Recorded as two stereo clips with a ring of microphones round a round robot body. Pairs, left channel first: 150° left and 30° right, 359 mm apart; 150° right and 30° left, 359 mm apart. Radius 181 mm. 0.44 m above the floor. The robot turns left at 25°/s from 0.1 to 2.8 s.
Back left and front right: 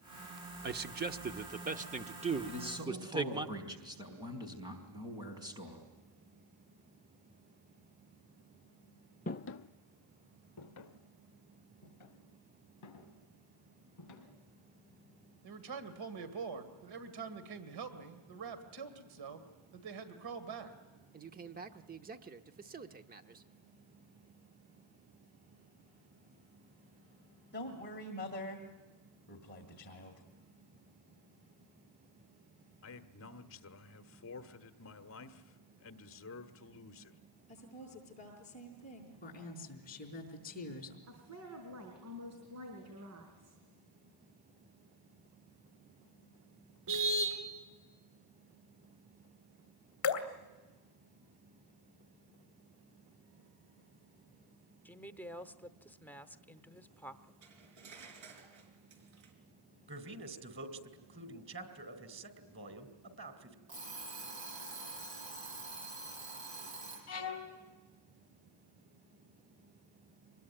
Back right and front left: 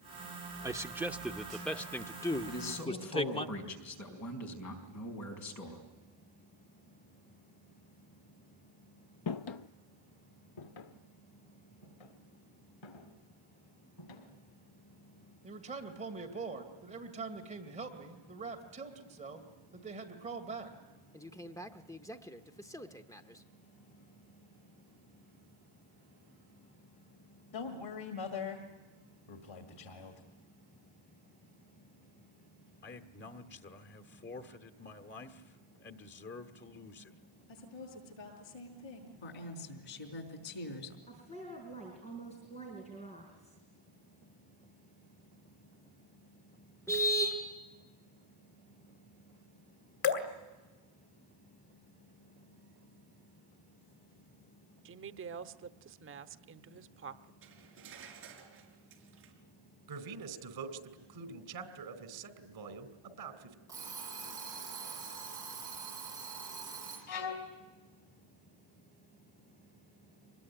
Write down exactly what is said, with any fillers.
I suggested that the best thing to do so was to take my breaches that one does not know where to store. They were trying to pull me aboard, but every time they came to help me, the raft tilted so that they had to crawl back. And you came back with the Executor to facilitate matters. Don't worry, Mother, replied the child. I acknowledge that I have forfeited my life and deserve to lose it. I suppose it's about the same thing. For answer, she read the tears. A flare of light almost blinded her eyes. Jimmy Dale slipped his mask into his pocket. Gervinus devotes the concluding chapter of his second volume about fifty.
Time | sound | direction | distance
0.6 | a man speaking | 40° right | 0.8 m
2.5 | a man speaking | 100° right | 4.5 m
9.3 | footsteps | 150° right | 0.6 m
15.4 | a man speaking | 40° right | 2 m
21.1 | a man speaking | 75° right | 0.9 m
27.5 | a man speaking | 150° right | 2 m
32.8 | a man speaking | 170° left | 1.3 m
37.5 | a woman speaking | 140° right | 7.5 m
39.2 | a woman speaking | 145° right | 4 m
41.1 | a woman speaking | 75° right | 4.5 m
46.9 | a car horn | 65° right | 3.5 m
50.0 | dripping | 170° right | 2.5 m
54.9 | a woman speaking | 65° left | 0.9 m
57.4 | cutlery clinking | 25° right | 4.5 m
59.9 | a man speaking | 25° left | 3 m
63.7 | an alarm clock | 50° right | 9.5 m
67.1 | a violin | 165° right | 4.5 m